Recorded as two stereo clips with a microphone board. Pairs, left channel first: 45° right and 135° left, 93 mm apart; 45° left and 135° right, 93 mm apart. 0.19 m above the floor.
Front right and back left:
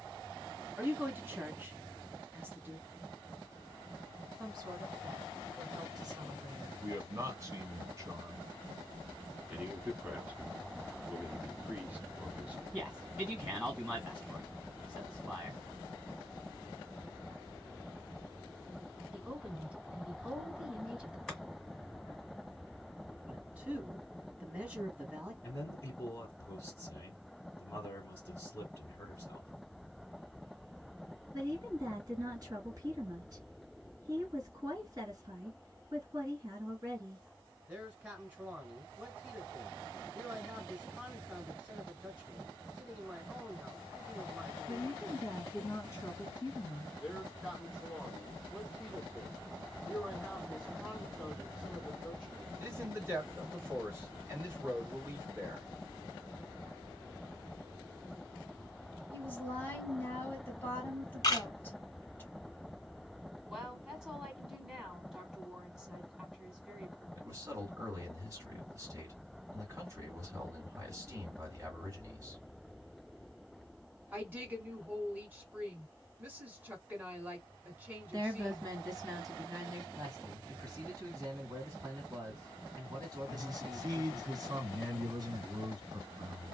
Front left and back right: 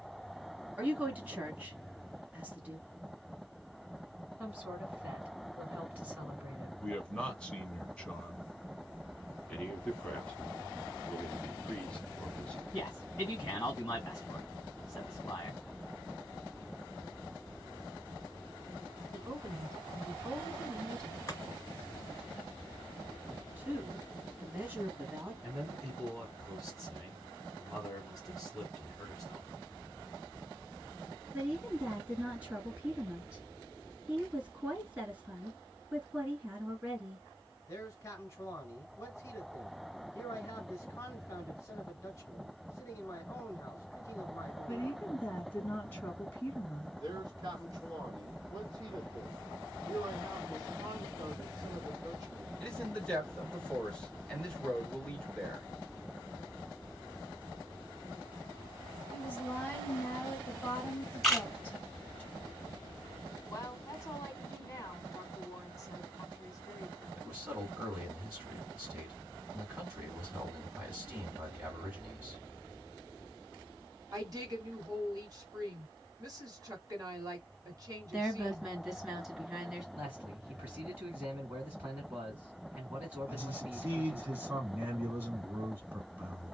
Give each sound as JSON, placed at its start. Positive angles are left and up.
{"t": 0.8, "sound": "a woman speaking", "azimuth_deg": 170, "distance_m": 1.1}
{"t": 4.4, "sound": "a woman speaking", "azimuth_deg": 160, "distance_m": 1.6}
{"t": 6.8, "sound": "a man speaking", "azimuth_deg": 115, "distance_m": 1.3}
{"t": 9.5, "sound": "a man speaking", "azimuth_deg": 100, "distance_m": 1.1}
{"t": 12.7, "sound": "a man speaking", "azimuth_deg": 70, "distance_m": 1.8}
{"t": 19.1, "sound": "a woman speaking", "azimuth_deg": -155, "distance_m": 1.9}
{"t": 21.3, "sound": "chopping", "azimuth_deg": 45, "distance_m": 1.4}
{"t": 23.3, "sound": "a man speaking", "azimuth_deg": -170, "distance_m": 1.1}
{"t": 25.4, "sound": "a man speaking", "azimuth_deg": -35, "distance_m": 1.1}
{"t": 31.3, "sound": "a woman speaking", "azimuth_deg": 155, "distance_m": 2.0}
{"t": 37.7, "sound": "a man speaking", "azimuth_deg": 75, "distance_m": 1.5}
{"t": 44.7, "sound": "a woman speaking", "azimuth_deg": -15, "distance_m": 1.5}
{"t": 47.0, "sound": "a man speaking", "azimuth_deg": -135, "distance_m": 2.0}
{"t": 52.6, "sound": "a man speaking", "azimuth_deg": 110, "distance_m": 1.7}
{"t": 59.1, "sound": "a woman speaking", "azimuth_deg": 0, "distance_m": 1.2}
{"t": 61.2, "sound": "a camera shutter", "azimuth_deg": -40, "distance_m": 1.2}
{"t": 63.5, "sound": "a woman speaking", "azimuth_deg": 60, "distance_m": 1.4}
{"t": 67.2, "sound": "a man speaking", "azimuth_deg": 155, "distance_m": 2.0}
{"t": 74.1, "sound": "a woman speaking", "azimuth_deg": -160, "distance_m": 1.6}
{"t": 78.1, "sound": "a woman speaking", "azimuth_deg": 145, "distance_m": 1.6}
{"t": 80.0, "sound": "a man speaking", "azimuth_deg": 165, "distance_m": 2.0}
{"t": 83.3, "sound": "a man speaking", "azimuth_deg": 165, "distance_m": 2.0}